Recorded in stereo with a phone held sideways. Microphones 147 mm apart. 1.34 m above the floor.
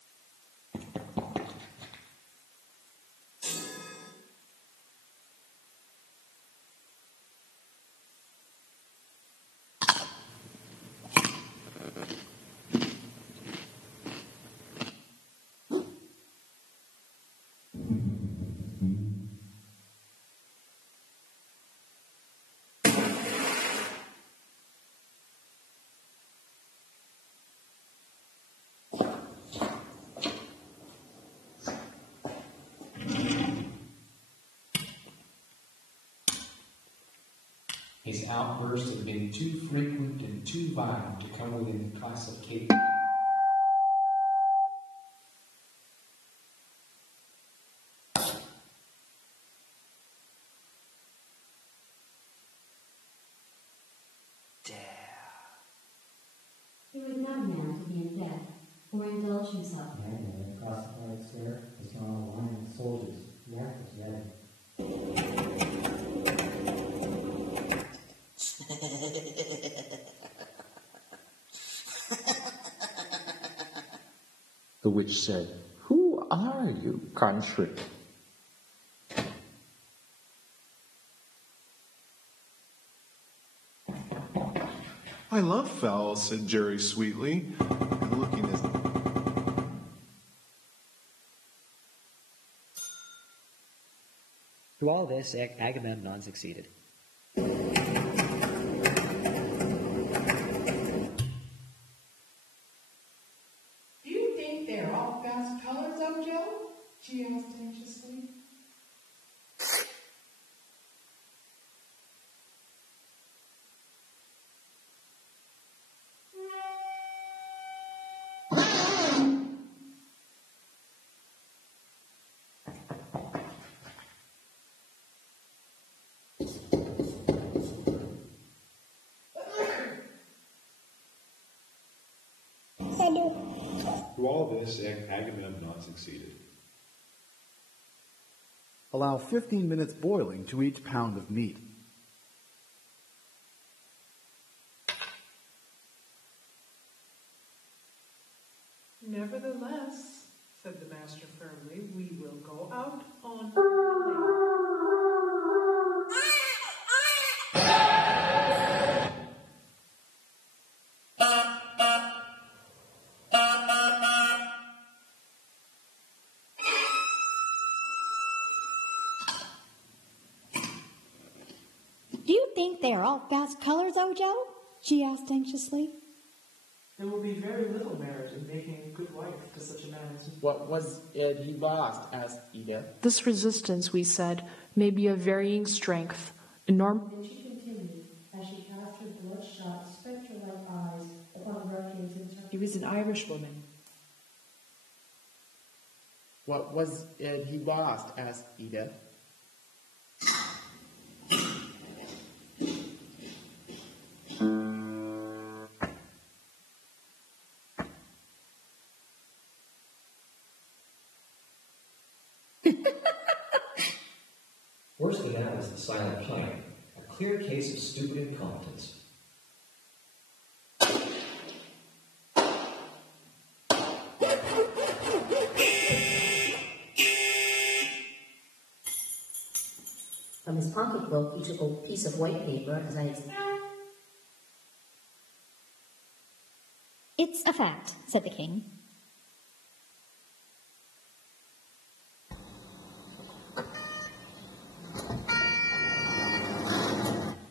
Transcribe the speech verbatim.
His outbursts have been too frequent and too violent to come within the classification. He was not a man to be in bed or indulge himself. The man who across the white square was on a line of soldiers. The act was ready. The witch said, "Who are you, Contrick?" "I love fowls," said Jerry sweetly, looking as To all this, Ag- Agamemnon succeeded. She asked anxiously. To all this, Agamemnon succeeded. Allow fifteen minutes boiling to each pound of meat. Nevertheless, said the master firmly, we will go out on They are all fast colors, Ojo? She asked anxiously. There will be very little merit in making a good wife to such a man as me. What was it he lost? Asked Edith. This resistance, we said, may be of varying strength. Enorm- and she continued as she cast her bloodshot, spectre-like eyes upon Rocky's entire. He was an Irish woman. What was it he lost? Asked Edith. Worse than that was the silent pine, a clear case of stupid incompetence. From his pocketbook, he took a piece of white paper as I explained. It's a fact, said the king.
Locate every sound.
0.7 s running footsteps: 50° right (ahead or behind), 2 m; by 2.0 s 25° right (ahead or behind), 2.5 m
3.4 s a chime: centre (ahead or behind), 6 m
9.8 s chewing: 10° right (ahead or behind), 0.7 m
15.7 s a whoosh: 30° right (ahead or behind), 0.6 m
17.7 s laughter: 50° left (ahead or behind), 3 m
22.8 s a splash: 75° right (ahead or behind), 2 m
28.9 s footsteps: 55° right (ahead or behind), 2.5 m; by 32.9 s 40° left (ahead or behind), 4.5 m
33.0 s a drawer: 55° left (ahead or behind), 1.0 m
34.7 s a camera shutter: 55° left (ahead or behind), 1.5 m
38.0 s a man speaking: 45° left (ahead or behind), 8 m
42.7 s a guitar: 25° right (ahead or behind), 0.8 m
48.1 s writing: 50° left (ahead or behind), 1.7 m
54.6 s whispering: centre (ahead or behind), 2.5 m
56.9 s a woman speaking: 45° left (ahead or behind), 8.5 m
59.9 s a man speaking: 70° right (ahead or behind), 7 m
64.8 s typing on a keyboard: 50° right (ahead or behind), 0.9 m
67.9 s laughter: 40° right (ahead or behind), 2.0 m
74.8 s a man speaking: 25° right (ahead or behind), 1.0 m
77.8 s a microwave: 5° left (ahead or behind), 1.0 m
83.9 s running footsteps: 60° right (ahead or behind), 6 m; by 85.2 s 70° right (ahead or behind), 6 m
85.3 s a man speaking: 10° right (ahead or behind), 1.2 m
87.6 s a gunshot: 45° right (ahead or behind), 1.1 m
92.8 s a bell: 60° right (ahead or behind), 8.5 m
94.8 s a man speaking: 80° right, 0.6 m
97.4 s typing on a keyboard: 70° left (ahead or behind), 1.4 m
101.2 s a pop: 30° left (ahead or behind), 2 m
104.0 s a woman speaking: 80° right, 9 m
109.6 s tearing paper: 20° right (ahead or behind), 0.7 m
116.3 s a flute: 65° right (ahead or behind), 3.5 m
118.5 s a scream: 30° right (ahead or behind), 2.5 m
122.7 s running footsteps: 15° right (ahead or behind), 4.5 m; by 124.1 s 30° right (ahead or behind), 3.5 m
126.4 s writing: 85° left, 2.5 m
129.3 s a sneeze: 40° right (ahead or behind), 8 m
132.8 s a child speaking: 50° right (ahead or behind), 1.2 m
134.2 s a man speaking: 85° left, 3 m
138.9 s a man speaking: 15° left (ahead or behind), 0.7 m
144.9 s a dropped coin: 15° left (ahead or behind), 1.1 m
149.0 s a woman speaking: centre (ahead or behind), 5 m
153.6 s an alarm: 45° right (ahead or behind), 9 m
156.1 s a baby crying: 20° left (ahead or behind), 1.8 m
157.6 s a shout: 10° right (ahead or behind), 1.4 m
161.2 s a car horn: 45° right (ahead or behind), 2 m
166.6 s a violin: 65° right (ahead or behind), 7.5 m
169.2 s chewing: 65° left (ahead or behind), 1.8 m
172.3 s a woman speaking: 40° right (ahead or behind), 0.6 m
177.0 s a woman speaking: 20° right (ahead or behind), 9 m
180.4 s a woman speaking: 45° left (ahead or behind), 1.7 m
183.0 s a woman speaking: 10° right (ahead or behind), 0.5 m
187.1 s a woman speaking: 85° right, 7 m
192.5 s a woman speaking: 55° left (ahead or behind), 1.5 m
193.9 s a ringtone: 30° right (ahead or behind), 5.5 m
196.5 s a woman speaking: 70° left (ahead or behind), 1.2 m
200.2 s chewing: 85° left, 7.5 m
204.4 s a piano: 25° right (ahead or behind), 0.9 m
205.8 s a drawer: 20° left (ahead or behind), 0.7 m
212.7 s a giggle: 75° right (ahead or behind), 0.6 m
215.0 s a man speaking: 55° left (ahead or behind), 8 m
220.8 s an explosion: 35° right (ahead or behind), 3 m
224.2 s scissors: 65° right (ahead or behind), 1.9 m
225.6 s an alarm: 55° right (ahead or behind), 2.5 m
228.9 s keys jangling: 15° left (ahead or behind), 3.5 m
230.5 s a woman speaking: 20° left (ahead or behind), 6.5 m
233.3 s a violin: 15° left (ahead or behind), 4.5 m
237.2 s a woman speaking: 40° left (ahead or behind), 0.6 m
242.3 s a sliding door: 25° left (ahead or behind), 0.7 m